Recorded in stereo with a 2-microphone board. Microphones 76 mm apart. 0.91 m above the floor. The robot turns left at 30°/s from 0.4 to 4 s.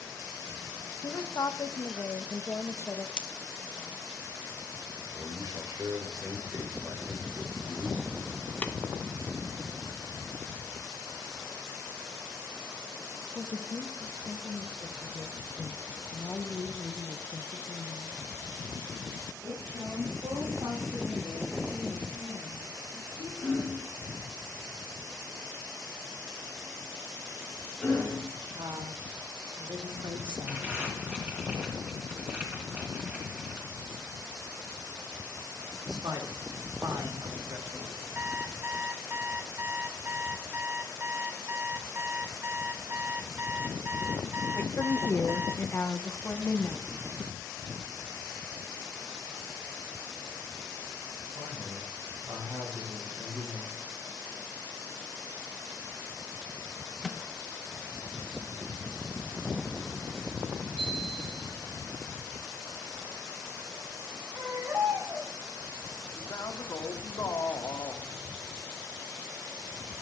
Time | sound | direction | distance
1.0 | a woman speaking | 105° left | 0.9 m
3.2 | a pop | 15° left (ahead or behind) | 1.3 m
5.1 | a man speaking | 55° right (ahead or behind) | 4.5 m
8.6 | tapping | 20° left (ahead or behind) | 0.9 m
13.3 | a woman speaking | 35° left (ahead or behind) | 0.9 m
19.4 | a woman speaking | 75° right (ahead or behind) | 7.5 m
23.4 | hammering | 15° left (ahead or behind) | 5.5 m
28.5 | a woman speaking | 80° right | 2.0 m
30.5 | crumpling | 25° right (ahead or behind) | 3.5 m
35.9 | a man speaking | 65° right (ahead or behind) | 2.5 m
38.1 | an alarm clock | 30° right (ahead or behind) | 1.3 m
44.5 | a woman speaking | 30° left (ahead or behind) | 1.1 m
51.4 | a woman speaking | 55° right (ahead or behind) | 8.5 m
57.0 | a microwave | centre (ahead or behind) | 0.9 m
60.8 | a chime | 45° right (ahead or behind) | 8 m
64.3 | a baby crying | 30° right (ahead or behind) | 4.5 m
66.2 | a man speaking | 50° left (ahead or behind) | 1.7 m